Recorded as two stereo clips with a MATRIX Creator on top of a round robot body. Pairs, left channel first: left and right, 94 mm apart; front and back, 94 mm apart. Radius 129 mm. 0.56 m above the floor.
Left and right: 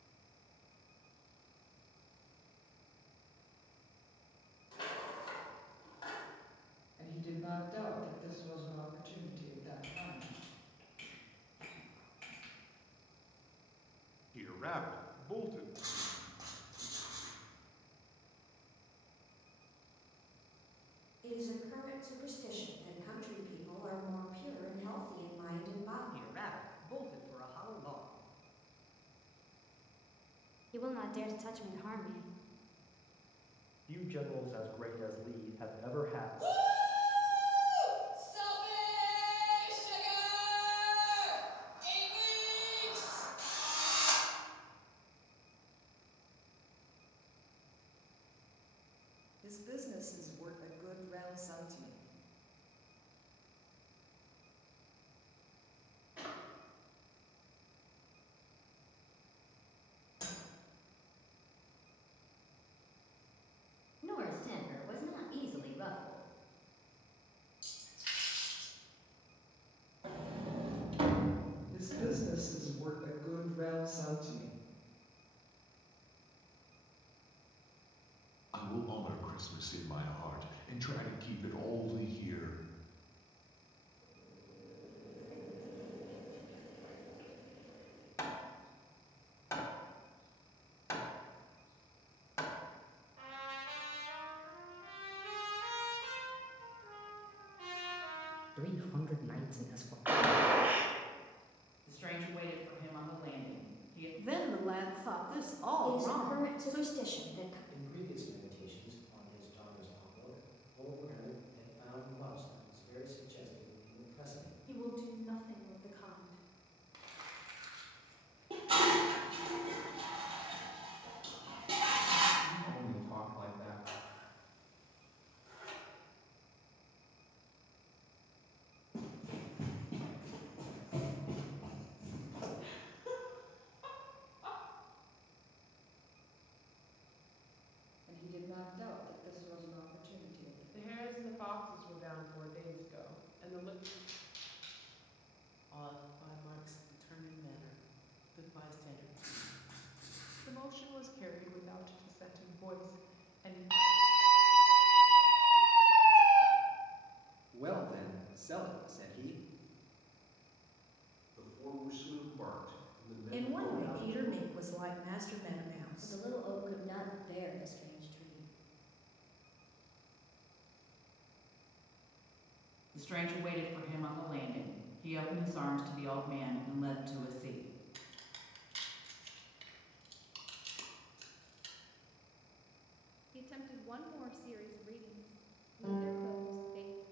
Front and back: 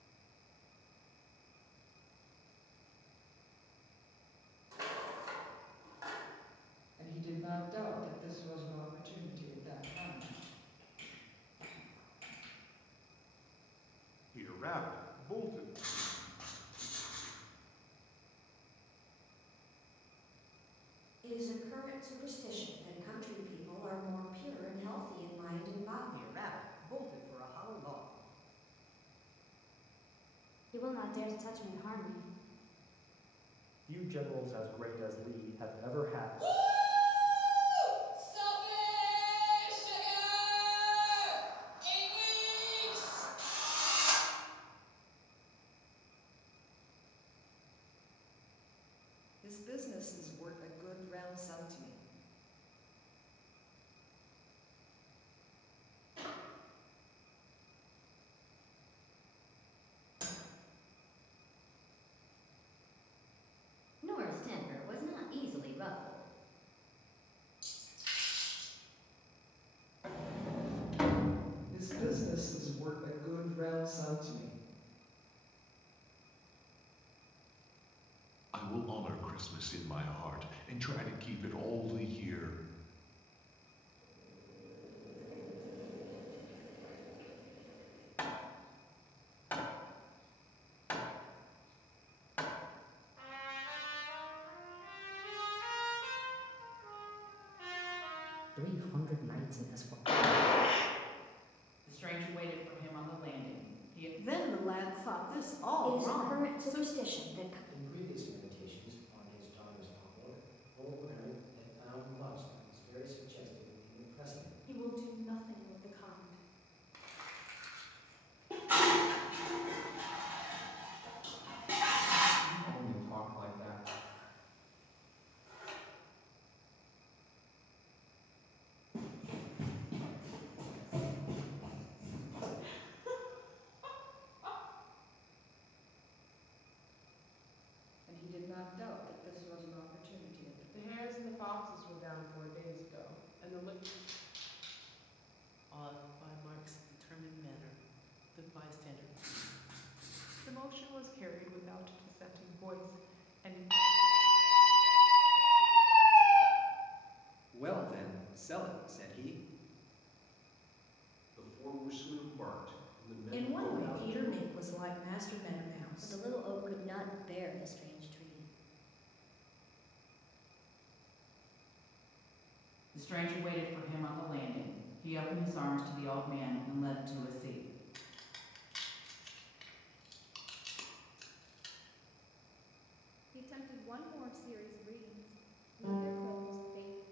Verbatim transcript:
And he did not doubt that this was your opportunity at that time. Peter Rabbit bolted. It is a current superstition that country people are more pure and healthy in mind and body. Peter Rabbit bolted for a hollow log. He will not dare to touch me and harm me. Few generals as great as Lee have ever had. Woo! Selfish sugar! Eight weeks! His business is worth a good round sum to me. Nora's temper was not easily ruffled. His business is worth a good round sum to me. I will honor Christmas in my heart and try to keep it all the year. Three hundred knights in escort. The stranger waited for him on the landing. He... Then the lad thought this all it wrong. It is a current superstition that... In previous meditations on his daughter's envelope, old Leonard had found watchstones very suggestive of legal precedent. He will do nothing of the kind. You only talk like that. And he did not doubt that this was your opportunity at the... The hares and the foxes were down four days ago, and the li... Awed by Mark's determined manner, the bystander... The motion was carried without dissenting voice, and... Well then, sell it, said he. The four woodsmen embarked, and the men... In one way, Peter Mink was like Master Meadowmouse. But the little oak could not bear the strange treaty. The stranger waited for him on the landing. He opened his arms to the old man and led him to a seat. He attempted one more series of readings. Winter closed, day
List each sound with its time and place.
4.7 s a rattle: 125° left, 0.9 m
7.0 s a woman speaking: 150° left, 1.6 m
9.8 s a pop: 170° left, 1.2 m
14.3 s a man speaking: 20° left, 0.6 m
15.8 s writing: 70° right, 0.9 m
21.2 s a woman speaking: 140° left, 1.9 m
26.1 s a man speaking: 160° left, 0.7 m
30.7 s a woman speaking: 5° right, 0.8 m
33.9 s a man speaking: 150° left, 0.7 m
36.4 s a shout: 150° right, 1.5 m
43.4 s a drill: 155° left, 1.6 m
49.4 s a woman speaking: 70° right, 0.8 m
56.2 s a drawer: 165° right, 1.1 m
60.2 s breaking glass: 140° left, 1.2 m
64.0 s a woman speaking: 125° left, 1.0 m
67.6 s a splash: 160° right, 1.5 m
70.0 s a sliding door: 95° right, 0.6 m
71.7 s a woman speaking: 165° right, 1.1 m
78.5 s a man speaking: 80° left, 0.7 m
84.0 s boiling: 150° left, 1.9 m
88.2 s hammering: 55° left, 0.8 m
93.2 s a trumpet: 110° right, 0.7 m
98.6 s a man speaking: 165° right, 0.6 m
100.0 s a gunshot: 20° right, 0.6 m
101.9 s a woman speaking: 55° left, 1.3 m
104.2 s a woman speaking: 35° right, 0.7 m
105.8 s a woman speaking: 115° left, 1.1 m
107.7 s a man speaking: 145° left, 1.7 m
114.7 s a woman speaking: 35° left, 0.9 m
116.9 s crumpling: 130° right, 0.8 m
118.5 s dishes clattering: 110° right, 0.7 m
122.4 s a man speaking: 140° left, 1.8 m
123.8 s scissors: 155° left, 1.5 m
128.9 s running footsteps: 150° left, 0.7 m; by 132.5 s 165° left, 3 m
132.6 s laughter: 170° left, 1.4 m
138.1 s a woman speaking: 120° right, 0.8 m
140.7 s a woman speaking: 25° left, 0.9 m
143.8 s a pop: 145° left, 1.8 m
145.7 s a woman speaking: 100° left, 0.9 m
149.2 s writing: 125° left, 1.1 m
150.5 s a woman speaking: 120° left, 0.7 m
153.7 s a scream: 70° right, 0.9 m
157.5 s a man speaking: 85° right, 0.7 m
161.4 s a man speaking: 90° right, 1.4 m
163.3 s a woman speaking: 40° right, 0.8 m
166.0 s a woman speaking: 80° left, 0.9 m
172.9 s a woman speaking: 5° right, 1.2 m
177.9 s a crack: 85° right, 0.6 m
183.3 s a woman speaking: 160° right, 0.6 m
185.8 s a guitar: straight behind, 1.4 m